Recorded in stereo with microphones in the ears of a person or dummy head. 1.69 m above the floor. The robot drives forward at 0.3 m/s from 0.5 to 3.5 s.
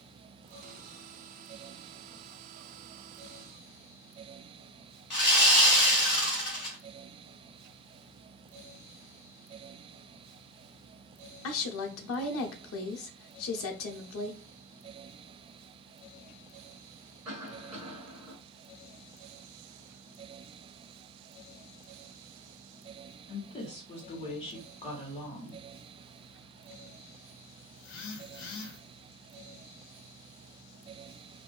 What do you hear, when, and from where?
5.1 s sawing: 50° left (ahead or behind), 0.8 m
11.4 s a woman speaking: 70° left (ahead or behind), 0.5 m
17.2 s a cough: 15° right (ahead or behind), 1.6 m
23.3 s a woman speaking: 30° left (ahead or behind), 1.0 m
27.8 s a phone buzzing: 65° left (ahead or behind), 0.8 m